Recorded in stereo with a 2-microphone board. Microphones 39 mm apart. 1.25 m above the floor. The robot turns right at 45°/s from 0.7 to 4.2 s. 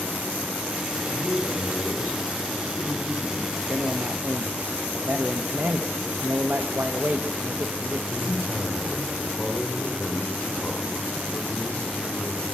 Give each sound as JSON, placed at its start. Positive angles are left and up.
{"t": 1.1, "sound": "a man speaking", "azimuth_deg": -105, "distance_m": 7.0}
{"t": 3.7, "sound": "a man speaking", "side_deg": -80, "distance_m": 1.2}
{"t": 8.1, "sound": "a man speaking", "side_deg": 50, "distance_m": 5.5}